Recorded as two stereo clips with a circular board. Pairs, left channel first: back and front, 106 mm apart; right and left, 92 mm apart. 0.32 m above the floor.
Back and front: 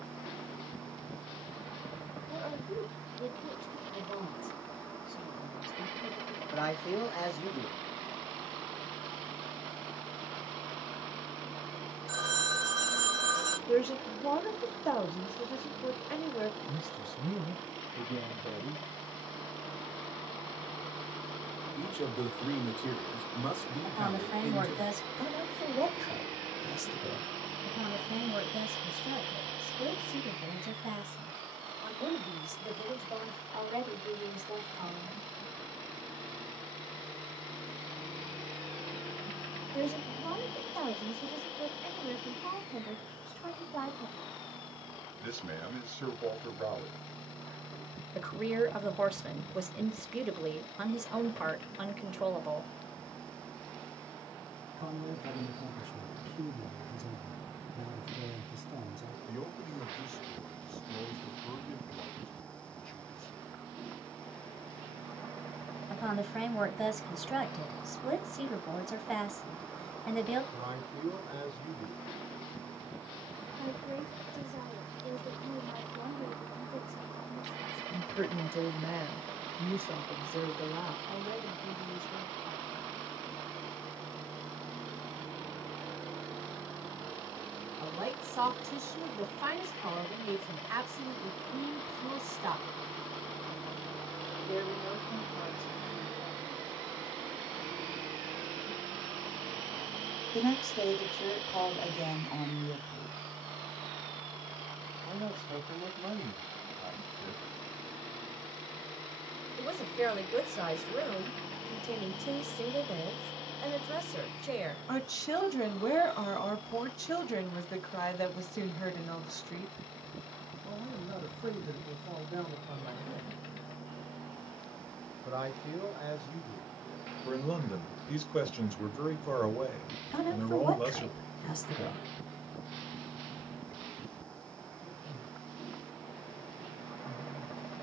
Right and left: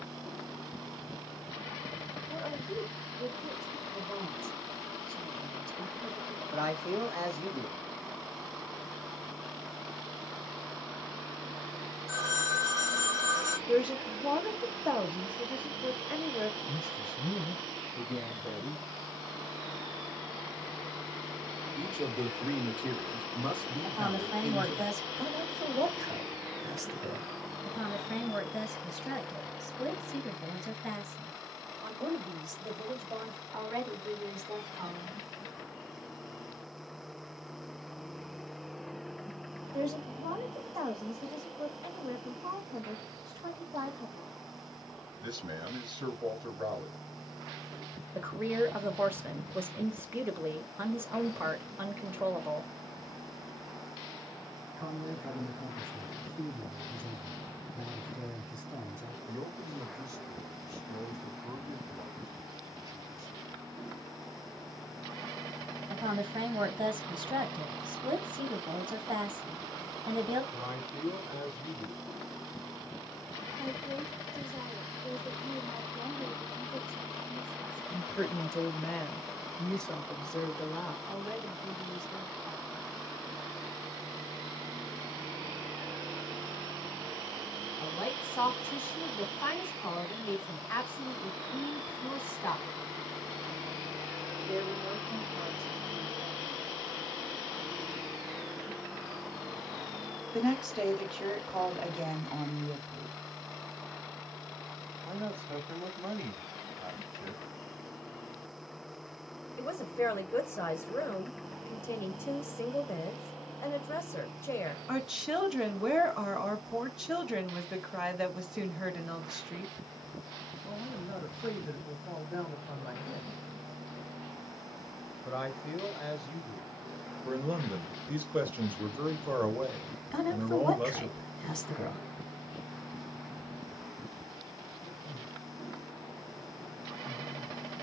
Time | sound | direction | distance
2.3 | a woman speaking | 20° right | 1.2 m
3.9 | a woman speaking | 35° left | 3.5 m
6.5 | a man speaking | 135° left | 1.2 m
12.1 | a phone ringing | 45° left | 1.3 m
13.7 | a woman speaking | 145° left | 0.8 m
16.7 | a man speaking | straight ahead | 2.0 m
21.8 | a man speaking | 135° left | 1.5 m
23.8 | a woman speaking | 40° left | 2.5 m
25.2 | a woman speaking | 50° left | 2.5 m
27.6 | a woman speaking | 5° left | 2.5 m
31.8 | a woman speaking | 55° left | 2 m
33.5 | a woman speaking | 35° left | 3 m
39.7 | a woman speaking | 100° left | 1.1 m
45.2 | a man speaking | 65° left | 2 m
48.1 | a woman speaking | 75° left | 0.9 m
54.8 | a man speaking | 30° left | 3.5 m
59.3 | a man speaking | 100° left | 1.5 m
65.9 | a woman speaking | 90° left | 1.5 m
70.5 | a man speaking | 45° left | 2.5 m
73.6 | a woman speaking | 40° left | 3 m
77.9 | a woman speaking | 20° right | 1.0 m
81.1 | a woman speaking | 40° left | 2.5 m
87.8 | a woman speaking | 40° right | 1.1 m
94.4 | a woman speaking | 110° left | 1.3 m
100.3 | a woman speaking | 170° left | 1.9 m
105.0 | a man speaking | 30° left | 1.3 m
109.6 | a woman speaking | 85° right | 0.9 m
114.9 | a woman speaking | 170° left | 1.3 m
120.7 | a man speaking | 25° left | 2.0 m
125.2 | a man speaking | 5° right | 1.2 m
127.2 | a man speaking | 120° left | 0.8 m
130.1 | a woman speaking | 170° right | 1.8 m
134.8 | a man speaking | 40° left | 3 m